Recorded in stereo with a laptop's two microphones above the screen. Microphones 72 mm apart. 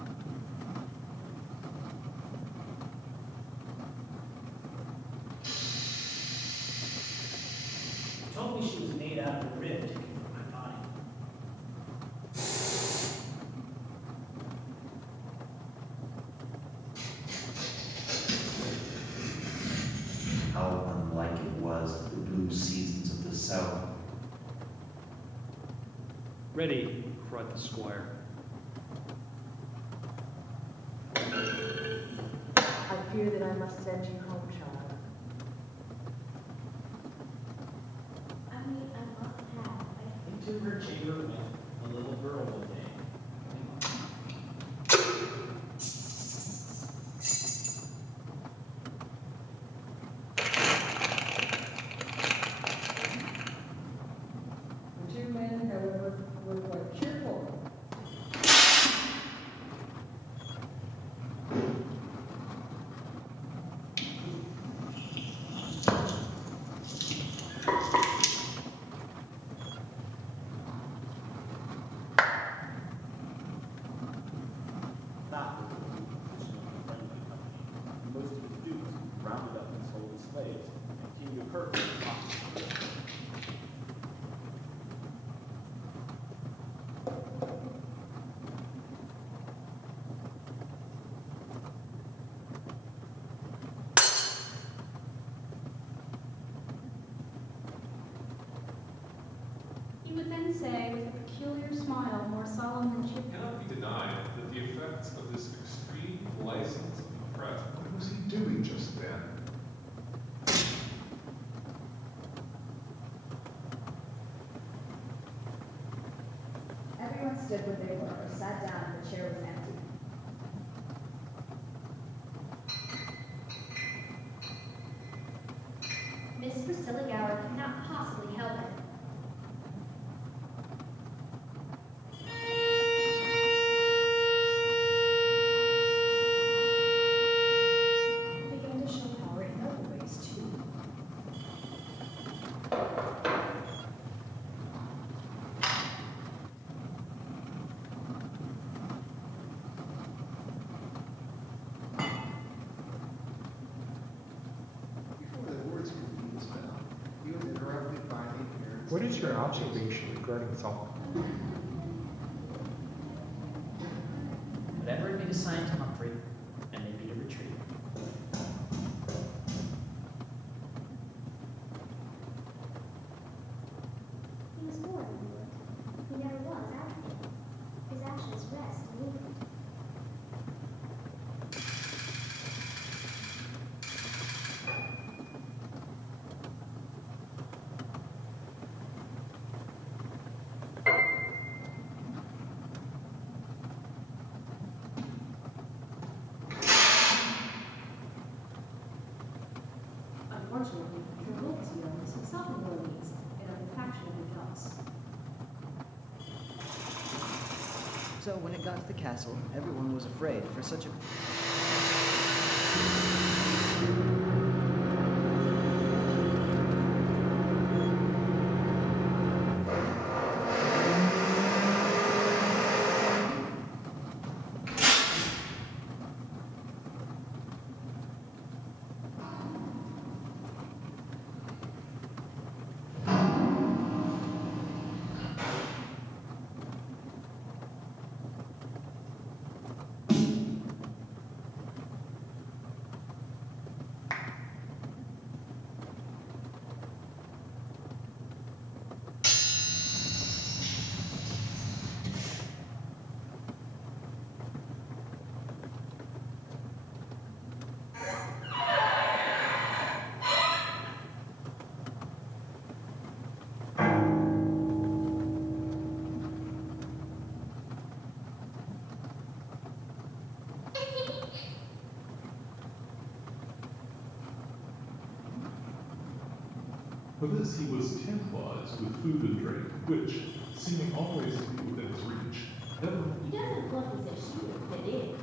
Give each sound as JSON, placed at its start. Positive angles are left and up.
{"t": 5.3, "sound": "a hiss", "side_deg": 80, "distance_m": 2.5}
{"t": 8.2, "sound": "a man speaking", "side_deg": 25, "distance_m": 3.0}
{"t": 12.3, "sound": "a hiss", "side_deg": 60, "distance_m": 3.0}
{"t": 16.9, "sound": "tearing paper", "side_deg": 60, "distance_m": 3.0}
{"t": 20.5, "sound": "a man speaking", "side_deg": 15, "distance_m": 2.5}
{"t": 26.6, "sound": "a man speaking", "side_deg": -20, "distance_m": 0.8}
{"t": 31.1, "sound": "a clunk", "side_deg": -30, "distance_m": 0.5}
{"t": 32.9, "sound": "a woman speaking", "side_deg": 40, "distance_m": 1.3}
{"t": 38.5, "sound": "a woman speaking", "side_deg": 30, "distance_m": 0.8}
{"t": 40.2, "sound": "a man speaking", "side_deg": 60, "distance_m": 1.3}
{"t": 43.8, "sound": "tape being pulled", "side_deg": 35, "distance_m": 0.8}
{"t": 45.8, "sound": "keys jangling", "side_deg": -20, "distance_m": 1.6}
{"t": 50.4, "sound": "crumpling", "side_deg": 0, "distance_m": 0.6}
{"t": 55.0, "sound": "a woman speaking", "side_deg": 10, "distance_m": 2.5}
{"t": 57.0, "sound": "a splash", "side_deg": 5, "distance_m": 0.8}
{"t": 61.5, "sound": "a thud", "side_deg": 70, "distance_m": 3.0}
{"t": 64.0, "sound": "crushing", "side_deg": 45, "distance_m": 0.8}
{"t": 67.7, "sound": "frying", "side_deg": 45, "distance_m": 1.2}
{"t": 72.2, "sound": "a clap", "side_deg": 0, "distance_m": 0.9}
{"t": 75.3, "sound": "a man speaking", "side_deg": -45, "distance_m": 1.0}
{"t": 81.7, "sound": "running footsteps", "side_deg": -30, "distance_m": 1.4}
{"t": 87.1, "sound": "tapping", "side_deg": 50, "distance_m": 0.9}
{"t": 94.0, "sound": "breaking glass", "side_deg": -15, "distance_m": 0.6}
{"t": 100.0, "sound": "a woman speaking", "side_deg": 60, "distance_m": 1.3}
{"t": 103.3, "sound": "a man speaking", "side_deg": 60, "distance_m": 1.6}
{"t": 107.7, "sound": "a man speaking", "side_deg": 70, "distance_m": 1.9}
{"t": 110.5, "sound": "tearing paper", "side_deg": -55, "distance_m": 0.7}
{"t": 117.0, "sound": "a woman speaking", "side_deg": 60, "distance_m": 0.9}
{"t": 122.7, "sound": "a clink", "side_deg": 35, "distance_m": 3.0}
{"t": 126.4, "sound": "a woman speaking", "side_deg": -20, "distance_m": 1.7}
{"t": 132.3, "sound": "a violin", "side_deg": 50, "distance_m": 3.0}
{"t": 138.4, "sound": "a woman speaking", "side_deg": 5, "distance_m": 1.8}
{"t": 142.7, "sound": "knocking", "side_deg": -5, "distance_m": 1.1}
{"t": 145.6, "sound": "a camera shutter", "side_deg": 20, "distance_m": 0.9}
{"t": 152.0, "sound": "a thud", "side_deg": -5, "distance_m": 1.0}
{"t": 155.2, "sound": "a man speaking", "side_deg": 65, "distance_m": 1.8}
{"t": 158.9, "sound": "a man speaking", "side_deg": -40, "distance_m": 0.6}
{"t": 160.9, "sound": "a child speaking", "side_deg": -70, "distance_m": 0.9}
{"t": 164.8, "sound": "a man speaking", "side_deg": -10, "distance_m": 1.1}
{"t": 167.9, "sound": "knocking", "side_deg": 60, "distance_m": 2.5}
{"t": 174.6, "sound": "a woman speaking", "side_deg": 50, "distance_m": 3.0}
{"t": 181.5, "sound": "a camera shutter", "side_deg": 60, "distance_m": 1.4}
{"t": 184.7, "sound": "a piano", "side_deg": 40, "distance_m": 1.7}
{"t": 190.9, "sound": "a piano", "side_deg": -10, "distance_m": 1.9}
{"t": 195.0, "sound": "a splash", "side_deg": -35, "distance_m": 1.1}
{"t": 200.3, "sound": "a woman speaking", "side_deg": 45, "distance_m": 2.5}
{"t": 206.6, "sound": "boiling", "side_deg": -35, "distance_m": 0.6}
{"t": 208.2, "sound": "a man speaking", "side_deg": -10, "distance_m": 0.5}
{"t": 211.0, "sound": "a hair dryer", "side_deg": 30, "distance_m": 1.4}
{"t": 212.7, "sound": "a microwave", "side_deg": -75, "distance_m": 1.2}
{"t": 219.7, "sound": "a blender", "side_deg": 85, "distance_m": 2.0}
{"t": 223.3, "sound": "a splash", "side_deg": 5, "distance_m": 3.0}
{"t": 225.1, "sound": "tearing paper", "side_deg": 0, "distance_m": 2.5}
{"t": 229.1, "sound": "dripping", "side_deg": -35, "distance_m": 1.1}
{"t": 232.9, "sound": "dripping", "side_deg": 30, "distance_m": 2.5}
{"t": 235.4, "sound": "a gunshot", "side_deg": 10, "distance_m": 3.0}
{"t": 240.1, "sound": "a snare drum", "side_deg": -5, "distance_m": 0.8}
{"t": 244.1, "sound": "a clap", "side_deg": 60, "distance_m": 0.7}
{"t": 249.2, "sound": "a chime", "side_deg": 80, "distance_m": 3.0}
{"t": 252.0, "sound": "breathing", "side_deg": -55, "distance_m": 1.2}
{"t": 257.9, "sound": "a squeak", "side_deg": 75, "distance_m": 2.5}
{"t": 263.8, "sound": "a piano", "side_deg": 65, "distance_m": 3.0}
{"t": 270.7, "sound": "a giggle", "side_deg": -50, "distance_m": 1.2}
{"t": 277.2, "sound": "a man speaking", "side_deg": 45, "distance_m": 0.8}
{"t": 283.2, "sound": "a woman speaking", "side_deg": 75, "distance_m": 1.3}